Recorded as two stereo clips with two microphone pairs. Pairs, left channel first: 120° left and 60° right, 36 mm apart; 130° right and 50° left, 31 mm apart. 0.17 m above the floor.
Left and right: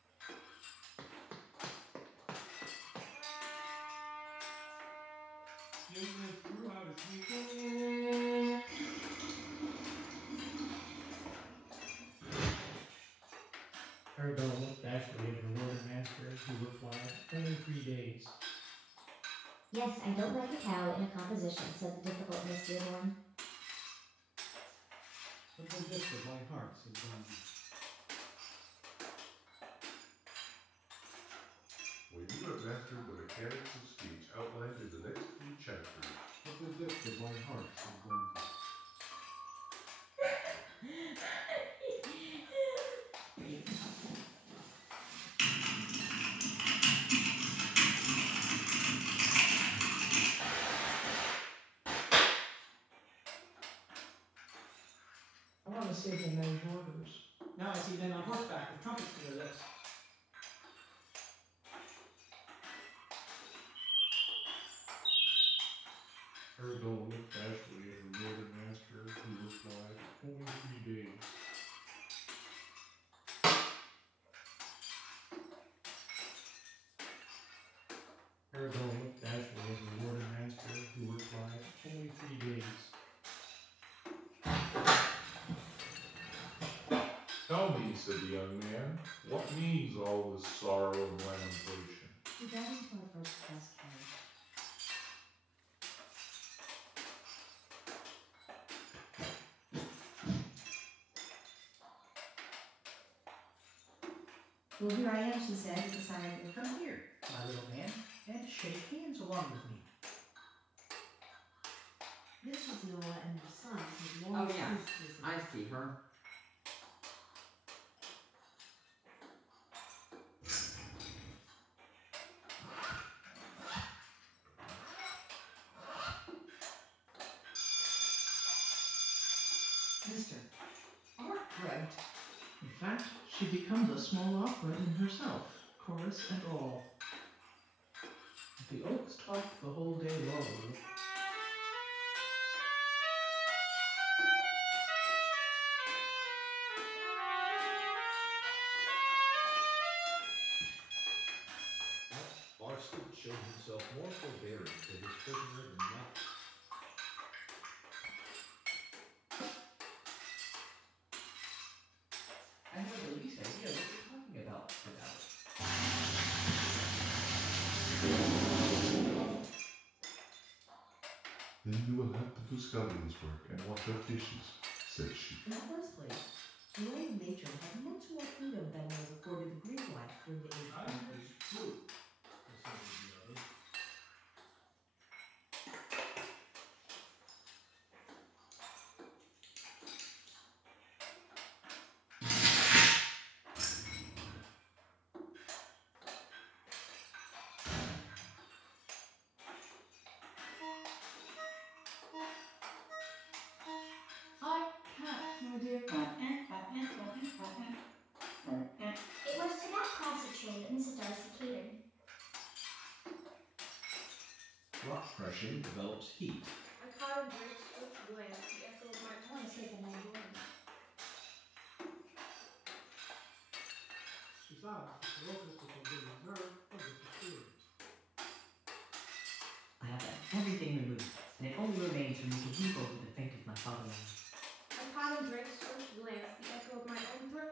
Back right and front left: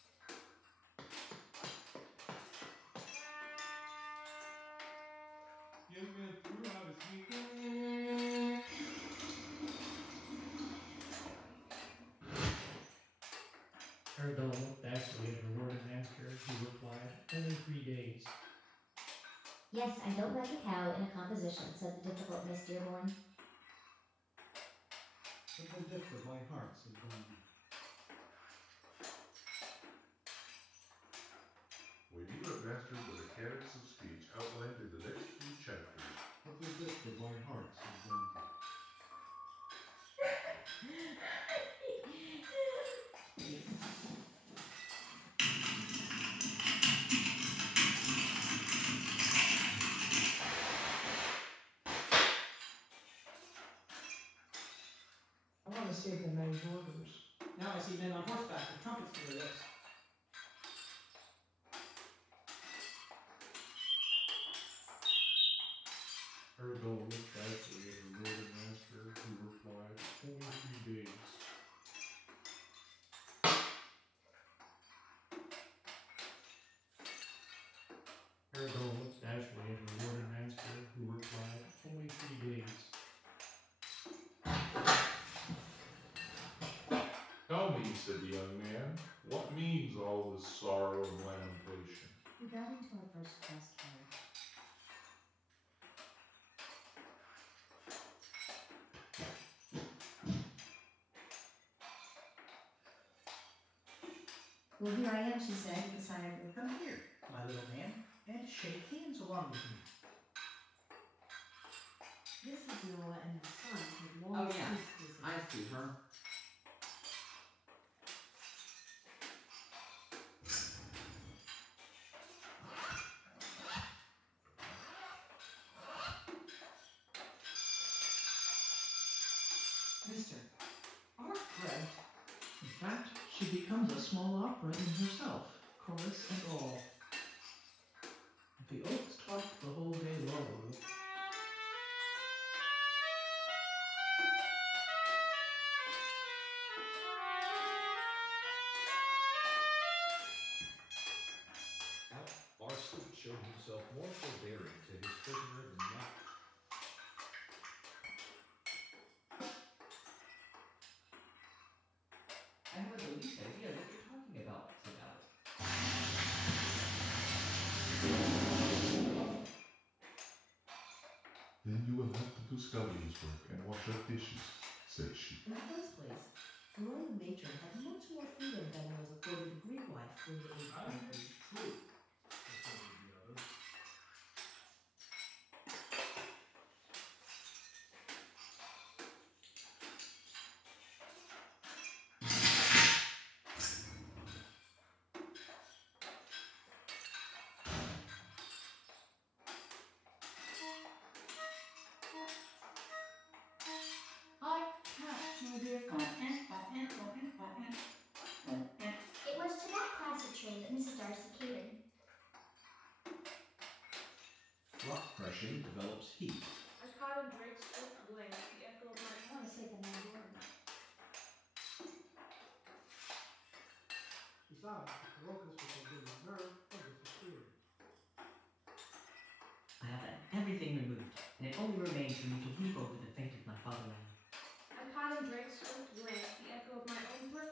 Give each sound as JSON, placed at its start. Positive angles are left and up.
{"t": 1.0, "sound": "running footsteps", "azimuth_deg": -80, "distance_m": 0.7}
{"t": 3.1, "sound": "a trumpet", "azimuth_deg": 145, "distance_m": 1.8}
{"t": 5.9, "sound": "a man speaking", "azimuth_deg": -140, "distance_m": 1.3}
{"t": 7.3, "sound": "a violin", "azimuth_deg": -75, "distance_m": 0.8}
{"t": 8.7, "sound": "a running tap", "azimuth_deg": 130, "distance_m": 0.8}
{"t": 12.2, "sound": "a whoosh", "azimuth_deg": 20, "distance_m": 0.7}
{"t": 14.2, "sound": "a man speaking", "azimuth_deg": 175, "distance_m": 1.6}
{"t": 19.7, "sound": "a woman speaking", "azimuth_deg": -110, "distance_m": 1.0}
{"t": 25.6, "sound": "a man speaking", "azimuth_deg": 120, "distance_m": 1.3}
{"t": 32.1, "sound": "a man speaking", "azimuth_deg": 135, "distance_m": 1.5}
{"t": 36.4, "sound": "a man speaking", "azimuth_deg": -65, "distance_m": 1.2}
{"t": 38.1, "sound": "a piano", "azimuth_deg": 175, "distance_m": 1.9}
{"t": 40.2, "sound": "laughter", "azimuth_deg": 30, "distance_m": 1.7}
{"t": 43.4, "sound": "footsteps", "azimuth_deg": -10, "distance_m": 0.6}
{"t": 45.4, "sound": "typing on a keyboard", "azimuth_deg": 20, "distance_m": 0.6}
{"t": 50.4, "sound": "a gunshot", "azimuth_deg": 85, "distance_m": 0.7}
{"t": 52.1, "sound": "a clap", "azimuth_deg": -135, "distance_m": 0.9}
{"t": 55.6, "sound": "a woman speaking", "azimuth_deg": 150, "distance_m": 1.6}
{"t": 57.6, "sound": "a man speaking", "azimuth_deg": -35, "distance_m": 1.0}
{"t": 63.8, "sound": "a bird", "azimuth_deg": 105, "distance_m": 0.9}
{"t": 66.6, "sound": "a man speaking", "azimuth_deg": -85, "distance_m": 1.1}
{"t": 73.4, "sound": "a snare drum", "azimuth_deg": 35, "distance_m": 0.6}
{"t": 78.5, "sound": "a man speaking", "azimuth_deg": -40, "distance_m": 1.1}
{"t": 84.5, "sound": "a dog barking", "azimuth_deg": -170, "distance_m": 0.8}
{"t": 87.5, "sound": "a man speaking", "azimuth_deg": 155, "distance_m": 1.5}
{"t": 92.4, "sound": "a woman speaking", "azimuth_deg": -150, "distance_m": 1.2}
{"t": 98.9, "sound": "tape being pulled", "azimuth_deg": 50, "distance_m": 1.6}
{"t": 104.8, "sound": "a woman speaking", "azimuth_deg": 85, "distance_m": 1.0}
{"t": 106.5, "sound": "a man speaking", "azimuth_deg": -85, "distance_m": 1.6}
{"t": 112.4, "sound": "a woman speaking", "azimuth_deg": -150, "distance_m": 1.0}
{"t": 114.3, "sound": "a woman speaking", "azimuth_deg": 40, "distance_m": 1.0}
{"t": 120.4, "sound": "keys jangling", "azimuth_deg": -160, "distance_m": 1.6}
{"t": 122.6, "sound": "a zipper", "azimuth_deg": -140, "distance_m": 1.0}
{"t": 127.5, "sound": "a bell", "azimuth_deg": -165, "distance_m": 1.8}
{"t": 130.0, "sound": "a woman speaking", "azimuth_deg": -140, "distance_m": 1.6}
{"t": 132.6, "sound": "a woman speaking", "azimuth_deg": -145, "distance_m": 1.0}
{"t": 138.6, "sound": "a woman speaking", "azimuth_deg": -165, "distance_m": 1.7}
{"t": 140.8, "sound": "a trumpet", "azimuth_deg": 55, "distance_m": 0.7}
{"t": 147.0, "sound": "a trumpet", "azimuth_deg": 15, "distance_m": 0.7}
{"t": 150.2, "sound": "an alarm clock", "azimuth_deg": 145, "distance_m": 0.5}
{"t": 152.1, "sound": "a man speaking", "azimuth_deg": 180, "distance_m": 1.9}
{"t": 155.1, "sound": "a running tap", "azimuth_deg": 160, "distance_m": 0.8}
{"t": 158.0, "sound": "a clink", "azimuth_deg": 150, "distance_m": 1.3}
{"t": 159.4, "sound": "a snare drum", "azimuth_deg": -75, "distance_m": 0.7}
{"t": 162.7, "sound": "a man speaking", "azimuth_deg": -170, "distance_m": 2.0}
{"t": 165.6, "sound": "boiling", "azimuth_deg": -160, "distance_m": 1.5}
{"t": 167.9, "sound": "tape being pulled", "azimuth_deg": 85, "distance_m": 0.9}
{"t": 171.6, "sound": "a man speaking", "azimuth_deg": 35, "distance_m": 1.1}
{"t": 175.4, "sound": "a woman speaking", "azimuth_deg": 115, "distance_m": 1.1}
{"t": 180.7, "sound": "a man speaking", "azimuth_deg": 135, "distance_m": 1.9}
{"t": 185.7, "sound": "a zipper", "azimuth_deg": -150, "distance_m": 0.7}
{"t": 192.2, "sound": "crumpling", "azimuth_deg": -110, "distance_m": 1.3}
{"t": 193.6, "sound": "keys jangling", "azimuth_deg": -155, "distance_m": 0.7}
{"t": 197.6, "sound": "a gunshot", "azimuth_deg": -145, "distance_m": 0.8}
{"t": 200.6, "sound": "a ringtone", "azimuth_deg": -165, "distance_m": 1.1}
{"t": 204.4, "sound": "a woman speaking", "azimuth_deg": 100, "distance_m": 1.3}
{"t": 205.9, "sound": "a squeak", "azimuth_deg": 110, "distance_m": 0.6}
{"t": 209.2, "sound": "a woman speaking", "azimuth_deg": -135, "distance_m": 1.6}
{"t": 214.8, "sound": "a man speaking", "azimuth_deg": 50, "distance_m": 1.4}
{"t": 216.8, "sound": "a woman speaking", "azimuth_deg": -90, "distance_m": 1.6}
{"t": 219.2, "sound": "a woman speaking", "azimuth_deg": -25, "distance_m": 1.1}
{"t": 224.5, "sound": "a man speaking", "azimuth_deg": -130, "distance_m": 1.2}
{"t": 229.8, "sound": "a man speaking", "azimuth_deg": 120, "distance_m": 1.1}
{"t": 234.8, "sound": "a woman speaking", "azimuth_deg": -30, "distance_m": 1.1}